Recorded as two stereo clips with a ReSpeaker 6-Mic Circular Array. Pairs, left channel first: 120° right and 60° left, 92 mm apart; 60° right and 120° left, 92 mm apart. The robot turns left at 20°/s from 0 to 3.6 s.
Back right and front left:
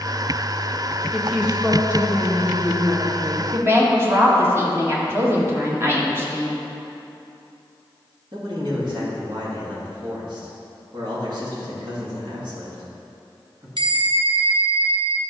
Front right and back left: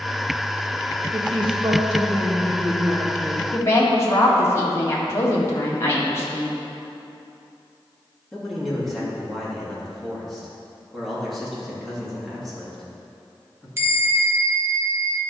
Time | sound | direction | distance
1.1 | a woman speaking | 145° left | 1.7 m
3.5 | a woman speaking | straight ahead | 1.7 m
8.3 | a man speaking | 25° left | 2.5 m
13.8 | a bell | 65° left | 0.9 m